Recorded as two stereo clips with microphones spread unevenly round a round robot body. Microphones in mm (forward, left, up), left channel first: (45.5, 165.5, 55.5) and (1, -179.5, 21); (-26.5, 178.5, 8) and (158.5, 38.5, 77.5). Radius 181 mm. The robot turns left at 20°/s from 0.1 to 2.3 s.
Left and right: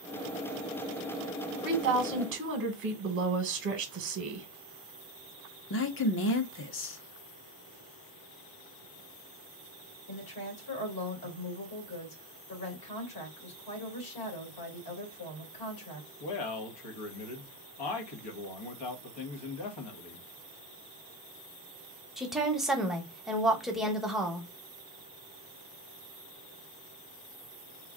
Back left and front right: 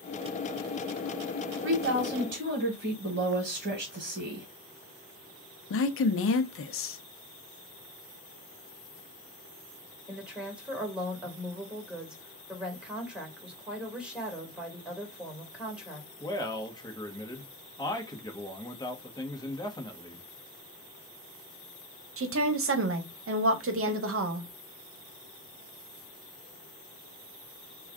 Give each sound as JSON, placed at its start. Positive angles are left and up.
{"t": 1.6, "sound": "a woman speaking", "azimuth_deg": -65, "distance_m": 1.1}
{"t": 5.7, "sound": "a woman speaking", "azimuth_deg": 140, "distance_m": 0.7}
{"t": 10.1, "sound": "a woman speaking", "azimuth_deg": 55, "distance_m": 2.0}
{"t": 16.2, "sound": "a man speaking", "azimuth_deg": 80, "distance_m": 1.2}
{"t": 22.2, "sound": "a woman speaking", "azimuth_deg": -15, "distance_m": 1.0}